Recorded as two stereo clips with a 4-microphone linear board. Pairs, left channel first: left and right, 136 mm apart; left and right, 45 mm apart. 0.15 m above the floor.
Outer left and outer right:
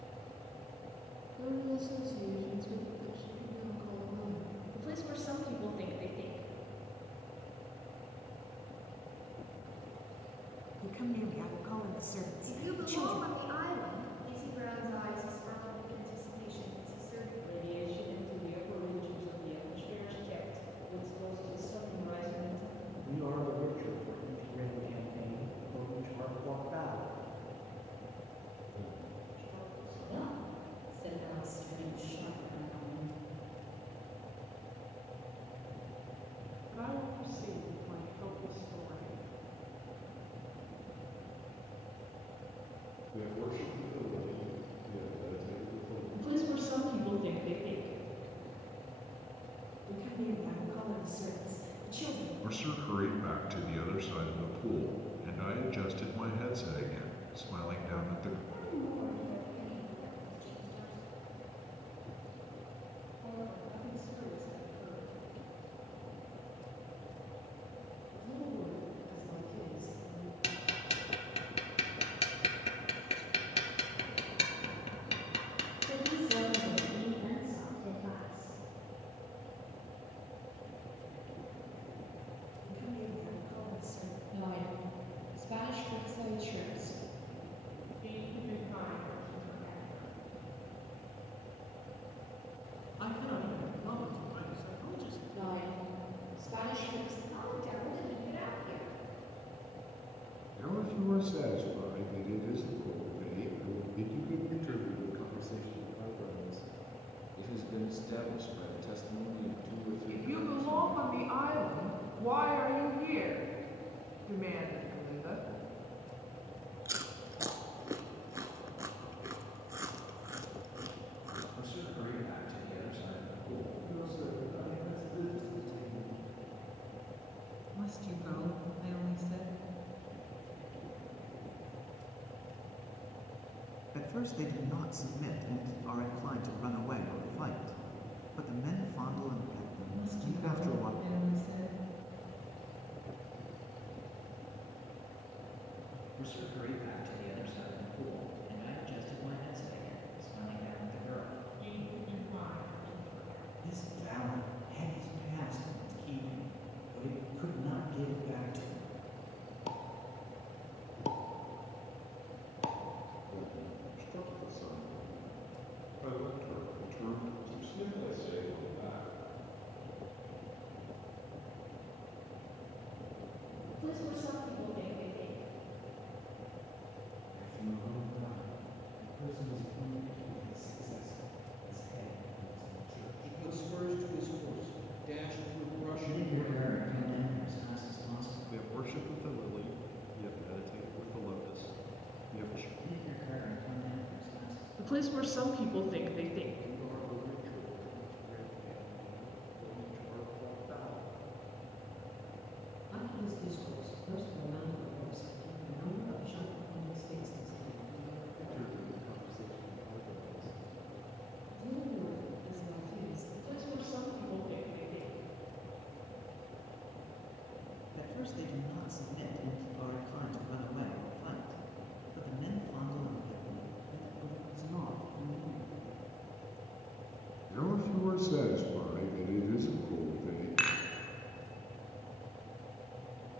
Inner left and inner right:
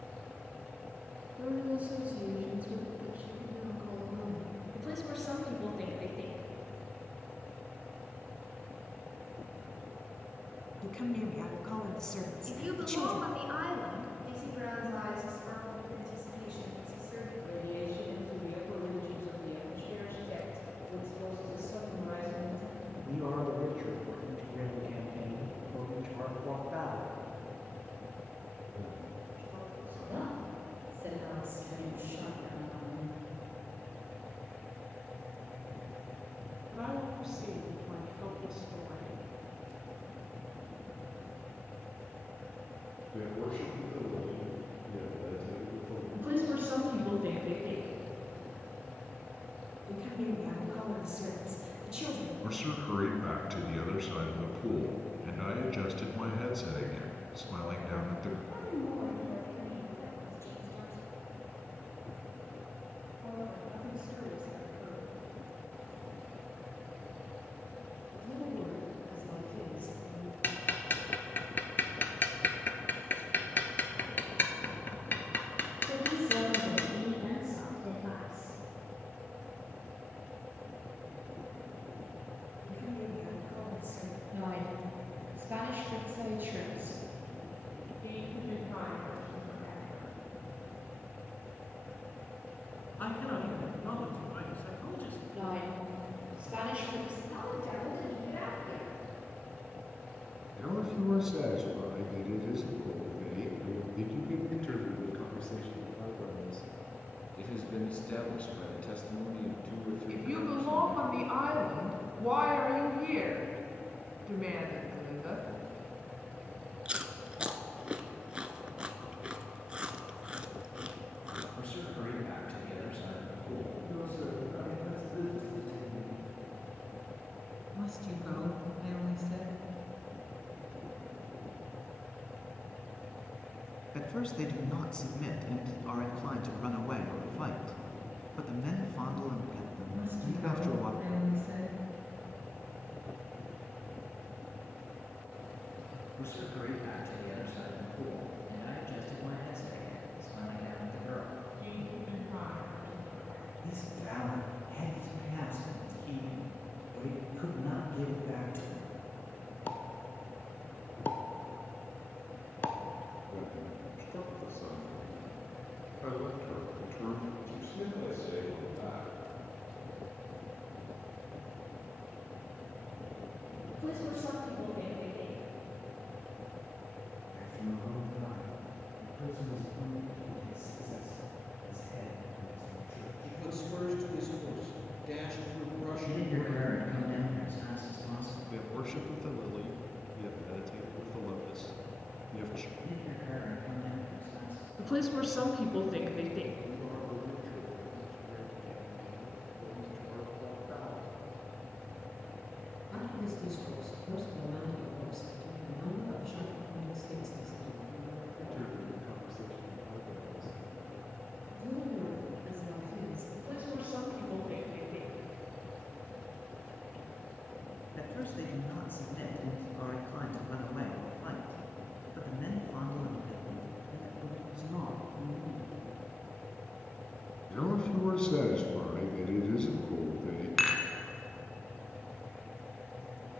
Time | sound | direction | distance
1.4 | a woman speaking | 35° right (ahead or behind) | 1.7 m
4.7 | a woman speaking | centre (ahead or behind) | 3 m
10.8 | a woman speaking | 15° left (ahead or behind) | 1.1 m
12.5 | a woman speaking | 25° right (ahead or behind) | 1.5 m
14.2 | a woman speaking | 10° right (ahead or behind) | 2.5 m
17.4 | a woman speaking | 55° left (ahead or behind) | 4.5 m
23.1 | a man speaking | 20° right (ahead or behind) | 2 m
28.7 | a man speaking | 45° right (ahead or behind) | 3.5 m
30.0 | a woman speaking | 50° right (ahead or behind) | 3.5 m
36.7 | a woman speaking | 10° right (ahead or behind) | 1.4 m
43.1 | a man speaking | 25° left (ahead or behind) | 4.5 m
46.1 | a woman speaking | 45° right (ahead or behind) | 1.9 m
49.9 | a woman speaking | 10° right (ahead or behind) | 4 m
52.4 | a man speaking | centre (ahead or behind) | 1.2 m
58.5 | a woman speaking | 70° left (ahead or behind) | 3.5 m
63.2 | a woman speaking | 20° right (ahead or behind) | 3 m
68.1 | a woman speaking | 35° left (ahead or behind) | 3 m
70.4 | ticking | 50° left (ahead or behind) | 0.7 m
75.9 | a woman speaking | 10° right (ahead or behind) | 3 m
82.6 | a woman speaking | 45° left (ahead or behind) | 3 m
84.3 | a woman speaking | 45° right (ahead or behind) | 3 m
88.0 | a woman speaking | 65° left (ahead or behind) | 3 m
93.0 | a man speaking | 40° left (ahead or behind) | 1.8 m
95.3 | a woman speaking | 25° right (ahead or behind) | 3 m
97.3 | a woman speaking | 55° left (ahead or behind) | 4 m
100.6 | a man speaking | 5° right (ahead or behind) | 1.6 m
104.5 | a man speaking | 25° left (ahead or behind) | 2 m
107.4 | a man speaking | 30° left (ahead or behind) | 1.2 m
110.1 | a woman speaking | 15° right (ahead or behind) | 1.3 m
116.8 | chewing | 25° right (ahead or behind) | 0.5 m
121.6 | a man speaking | 30° left (ahead or behind) | 3.5 m
123.8 | a man speaking | 35° left (ahead or behind) | 3 m
127.7 | a woman speaking | centre (ahead or behind) | 1.9 m
133.9 | a man speaking | 20° left (ahead or behind) | 1.1 m
139.9 | a woman speaking | 55° right (ahead or behind) | 2.5 m
146.2 | a man speaking | 70° left (ahead or behind) | 3 m
151.6 | a woman speaking | 50° right (ahead or behind) | 4 m
153.6 | a man speaking | 55° left (ahead or behind) | 4.5 m
159.7 | a pop | 55° left (ahead or behind) | 0.5 m
163.3 | a man speaking | 60° left (ahead or behind) | 2.5 m
167.4 | a man speaking | 70° left (ahead or behind) | 4 m
173.7 | a woman speaking | 60° left (ahead or behind) | 4 m
177.3 | a man speaking | 50° left (ahead or behind) | 2 m
183.2 | a man speaking | 5° left (ahead or behind) | 3 m
186.1 | a man speaking | 45° left (ahead or behind) | 1.8 m
188.5 | a man speaking | 10° left (ahead or behind) | 1.1 m
192.8 | a man speaking | 40° left (ahead or behind) | 4.5 m
194.8 | a woman speaking | centre (ahead or behind) | 1.5 m
196.6 | a man speaking | 5° left (ahead or behind) | 2.5 m
202.9 | a man speaking | 10° left (ahead or behind) | 1.9 m
208.4 | a man speaking | 5° left (ahead or behind) | 2.0 m
211.5 | a woman speaking | 55° right (ahead or behind) | 2.5 m
213.3 | a woman speaking | 30° right (ahead or behind) | 3 m
218.0 | a man speaking | 45° left (ahead or behind) | 1.7 m
224.2 | a man speaking | 25° right (ahead or behind) | 1.1 m
227.5 | a man speaking | 20° left (ahead or behind) | 1.1 m
230.6 | dishes clattering | 5° left (ahead or behind) | 0.8 m